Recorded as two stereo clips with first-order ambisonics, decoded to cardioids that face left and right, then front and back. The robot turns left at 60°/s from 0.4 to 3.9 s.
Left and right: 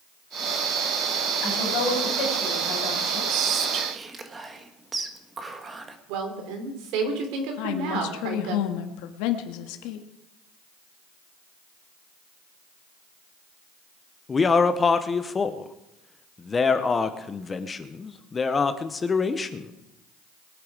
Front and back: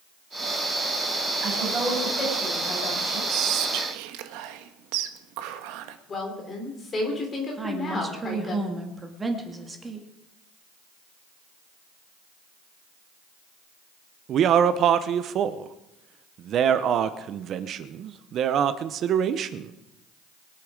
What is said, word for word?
Streetlights, chronic. Well then, say what you think of her now. I must hurry home and prevent his escape. We are a party of four. There are conventions, there are considerations.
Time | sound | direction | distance
1.4 | a woman speaking | 130° left | 6 m
3.3 | whispering | 125° right | 1.4 m
6.1 | a woman speaking | 70° right | 3 m
7.6 | a woman speaking | 105° left | 1.6 m
14.3 | a man speaking | 155° left | 0.7 m